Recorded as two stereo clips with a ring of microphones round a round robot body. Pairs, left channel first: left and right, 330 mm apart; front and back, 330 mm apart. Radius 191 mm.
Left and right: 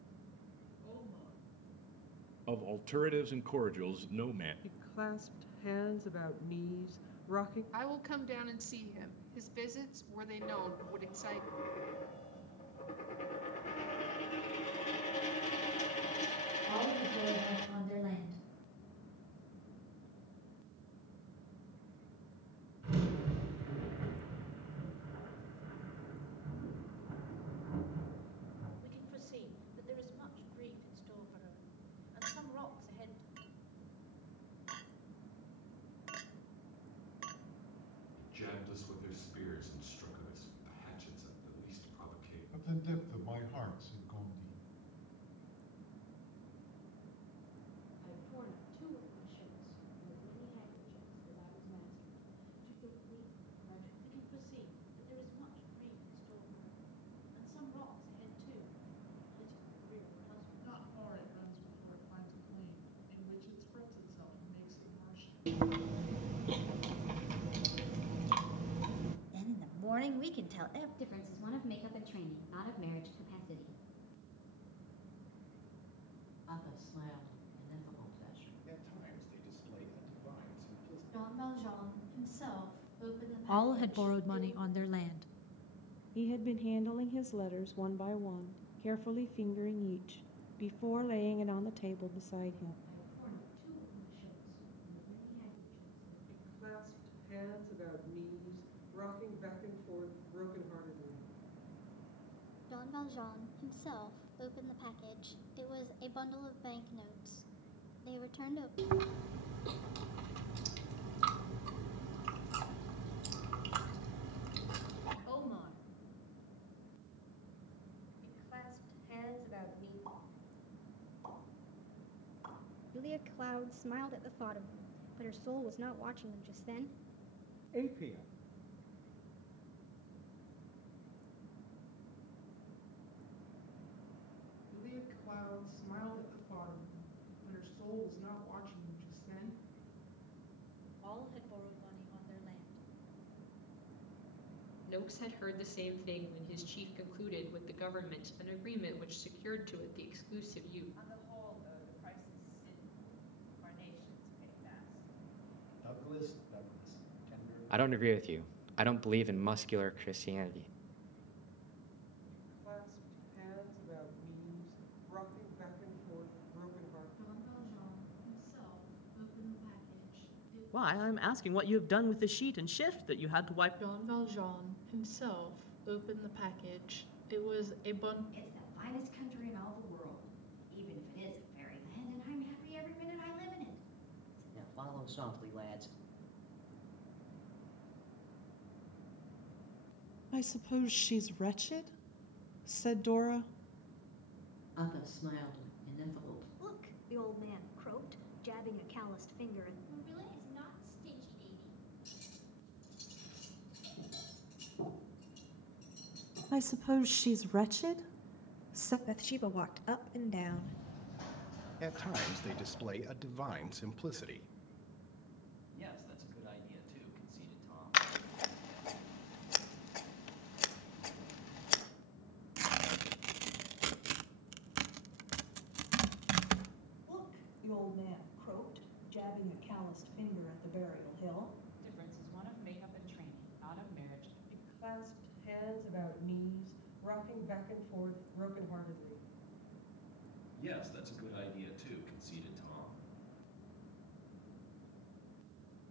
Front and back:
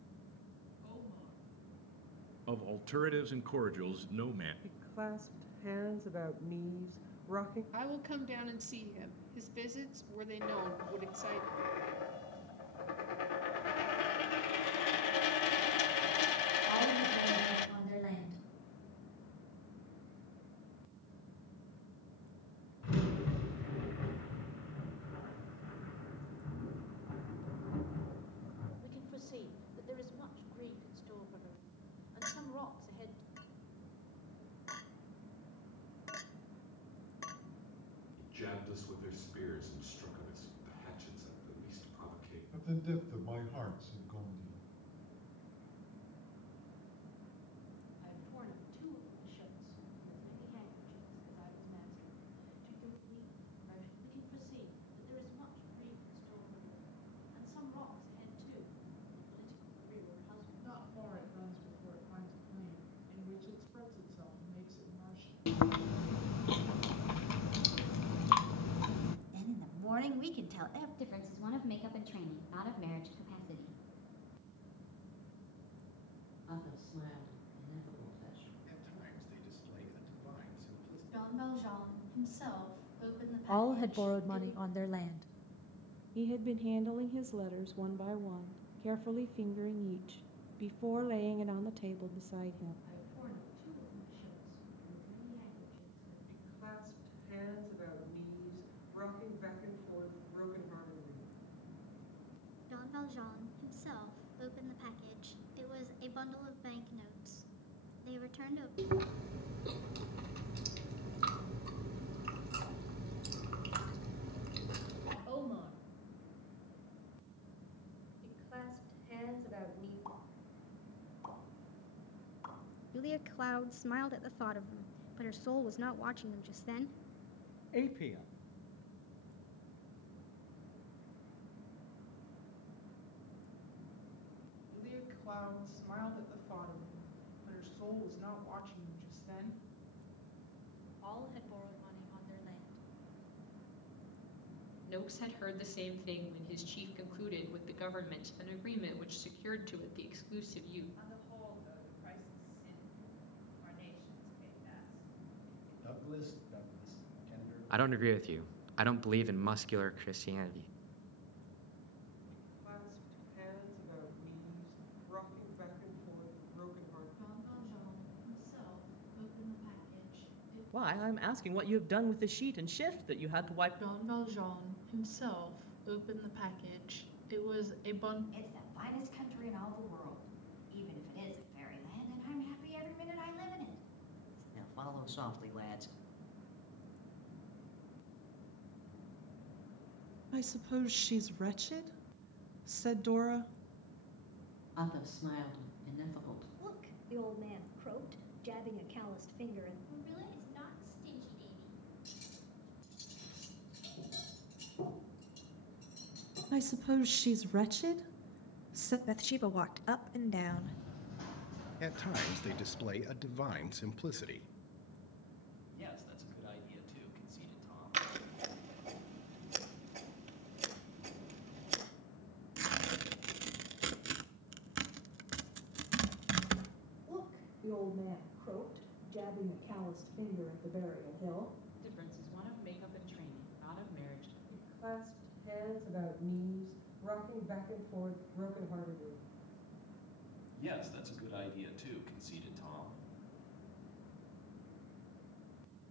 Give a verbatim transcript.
Of alteratives and cordials, no man. He clasped hands about knees, rocking. I will come down and see him. His visits, were they known, would excite him. All the voices underlined. We can foresee that there is much grief in store for them, and some rocks ahead. Jabbed us with their spears and struck at us with the hatchets at the least provocation. At the depth of my heart, said Gondi. I've torn two of my shirts with many handkerchiefs as I was master. To give me, we can foresee that there is much grief in store for them, and some rocks ahead too. Political career of her husband. Not far it runs before it finds a plain, in which it spreads itself and makes it marshy. Then in the morning we can tell every difference is one of makeup and training, not of marriage capacity. Others smiled in ineffable fashion. At times they display a divine simplicity. Jean Valjean himself opened the package. All had borrowed money on their land. He had been handling his letters one by one, carefully fingering each, before laying it on the table beside him. I've torn two of my shirts with many handkerchiefs. He clasped hands about knees, rocking back and forth broken-heartedly. Jean Valjean himself opened the package. It was a bundle of banknotes. They were turned over. Oh my! He clasped hands about knees. Julia Cloud smiled at the thought of them, but her soul was not watching them just then. Apia. Julia Cloud smiled at the thought of them, but her soul was not watching them just then. All had borrowed money on their land. Noakes had heard the same thing when his chief concluded with the government an agreement which secured to it the exclusive use. On the whole, though, the price is sinful. Our nations pay fast. Douglas, Douglas, tender. I don't agree with you. I don't believe in muscular Christianity. He clasped hands about knees, rocking back and forth, broken heart. Jean Valjean himself opened the package. It Why, I'm asking what you have done with the sheet and shift that you had to wipe. Jean Valjean himself opened the package. It was a bun. It's the finest country in all the world. Even if it is a fairyland, and I'm happy every minute I live in it. Now follow softly, lads. I suppose she's wretched, said Dora. Otha smiled ineffable. Look, the old man croaked, jabbing a calloused finger in. Marilla is not stingy, Davy. I suppose she's wretched, said Bathsheba walked up and down. At times they display a divine simplicity. Yes, that's a good idea too, conceded Tom. Look, the old man croaked, jabbing a calloused finger at the burial hill. The difference is one of makeup and training, not of marriage. He clasped hands about knees, rocking back and forth broken-heartedly. Yes, that's a good idea too, conceded Tom.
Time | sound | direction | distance
0.8 | a woman speaking | 10° right | 8.5 m
2.5 | a man speaking | 150° right | 0.7 m
4.6 | a woman speaking | 100° left | 0.8 m
7.7 | a woman speaking | 110° right | 1.4 m
10.4 | a dropped coin | 20° left | 0.7 m
16.7 | a woman speaking | 15° right | 6.5 m
22.8 | a crack | 25° right | 7 m
28.8 | a woman speaking | 80° right | 3 m
32.2 | a clink | 80° right | 1.2 m
38.2 | a man speaking | 50° left | 7 m
42.5 | a man speaking | 85° left | 4.5 m
48.0 | a woman speaking | 15° left | 3 m
54.0 | a woman speaking | 15° left | 7.5 m
60.6 | a woman speaking | 90° left | 5.5 m
65.5 | chewing | 25° right | 0.9 m
69.3 | a woman speaking | 140° right | 1.4 m
71.0 | a woman speaking | 40° left | 1.2 m
76.5 | a woman speaking | 75° left | 3.5 m
78.7 | a man speaking | 10° left | 10 m
81.1 | a woman speaking | 10° left | 6 m
83.5 | a woman speaking | 80° left | 0.6 m
86.2 | a woman speaking | 135° left | 0.6 m
92.8 | a woman speaking | 20° left | 8 m
96.3 | a woman speaking | 15° right | 9.5 m
102.7 | a woman speaking | 160° left | 1.1 m
108.8 | chewing | 120° right | 1.6 m
115.3 | a woman speaking | 110° left | 1.6 m
118.2 | a woman speaking | 90° left | 3.5 m
120.0 | a pop | 30° right | 5.5 m
122.9 | a woman speaking | 30° right | 0.5 m
127.7 | a man speaking | 10° right | 0.7 m
134.7 | a woman speaking | 20° left | 5 m
141.0 | a woman speaking | 15° right | 2.5 m
144.9 | a woman speaking | 45° left | 2 m
151.0 | a woman speaking | 70° left | 5 m
155.8 | a man speaking | 65° left | 4 m
157.7 | a man speaking | 155° right | 0.6 m
162.3 | a woman speaking | 15° right | 4.5 m
167.2 | a woman speaking | 35° left | 8 m
170.7 | a man speaking | 130° left | 0.6 m
173.8 | a woman speaking | 135° right | 1.4 m
178.3 | a woman speaking | 25° left | 7.5 m
184.5 | a man speaking | 15° right | 1.7 m
190.3 | a woman speaking | 145° left | 0.6 m
194.8 | a woman speaking | 40° left | 1.7 m
196.6 | a woman speaking | 115° left | 1.6 m
199.9 | a woman speaking | 15° right | 7.5 m
202.1 | cutlery clinking | 40° left | 8.5 m
206.5 | a woman speaking | 165° right | 0.6 m
209.1 | a woman speaking | 40° left | 0.5 m
210.5 | running footsteps | 40° left | 1.1 m
211.8 | a man speaking | straight ahead | 0.7 m
215.7 | a man speaking | 25° right | 4.5 m
217.9 | scissors | 110° left | 0.7 m
222.6 | tearing paper | 125° right | 0.6 m
227.1 | a woman speaking | 95° left | 4.5 m
231.8 | a woman speaking | 50° right | 2.5 m
234.5 | a woman speaking | 95° left | 4.5 m
240.6 | a man speaking | 25° left | 5 m